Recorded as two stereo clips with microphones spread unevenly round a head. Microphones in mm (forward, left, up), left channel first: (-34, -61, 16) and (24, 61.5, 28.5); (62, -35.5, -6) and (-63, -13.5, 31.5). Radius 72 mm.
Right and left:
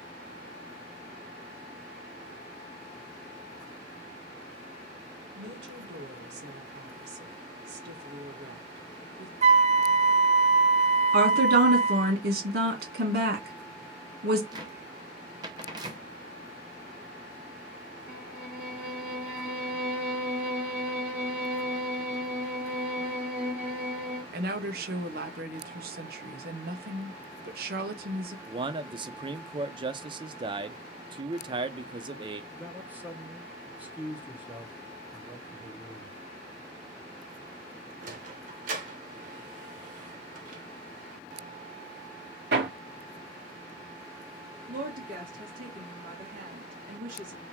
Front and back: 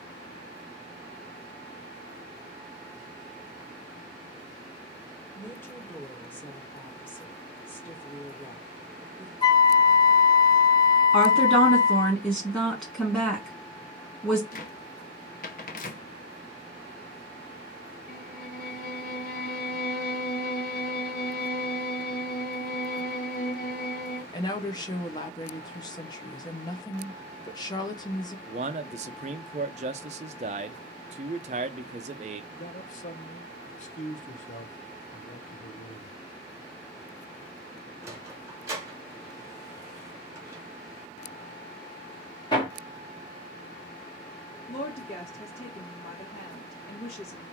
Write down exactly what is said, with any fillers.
Metro door is now opposite, stiffly erect. Arthur Donnithorne is not come back. Was an outer show elaborated through centuries, and nothing but charlatans. One of the Supreme Court justices died, two retired because of age. Got up suddenly, excused herself, and went to her room. Lord De Guest has taken him by the hand and wishes him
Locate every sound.
5.3 s a woman speaking: 65° left, 1.5 m
9.4 s a flute: 30° left, 0.8 m
11.1 s a woman speaking: 75° left, 2.0 m
14.5 s a cupboard door: 20° left, 0.8 m
18.1 s a violin: 15° right, 1.1 m
24.3 s a woman speaking: 50° left, 1.1 m
28.5 s a man speaking: 125° left, 0.7 m
32.5 s a man speaking: 15° right, 1.1 m
38.0 s a sliding door: 95° left, 1.1 m
42.5 s hammering: 50° left, 1.5 m
44.7 s a woman speaking: 35° left, 1.7 m